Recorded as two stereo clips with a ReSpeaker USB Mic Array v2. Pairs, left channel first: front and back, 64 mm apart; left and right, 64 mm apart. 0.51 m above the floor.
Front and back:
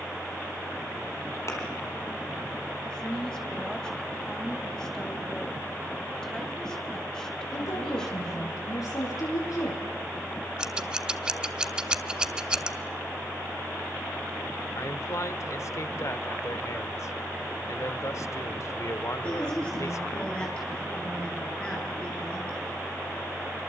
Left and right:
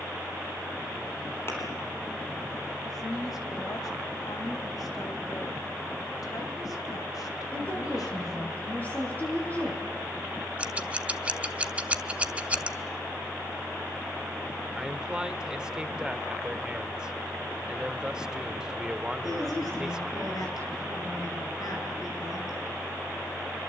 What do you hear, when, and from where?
1.5 s a thud: 40° left, 4.5 m
2.9 s a woman speaking: 80° left, 3.5 m
7.5 s a woman speaking: 25° left, 8 m
10.6 s scissors: 120° right, 0.9 m
14.8 s a man speaking: 15° right, 1.3 m
19.2 s a woman speaking: 75° left, 9 m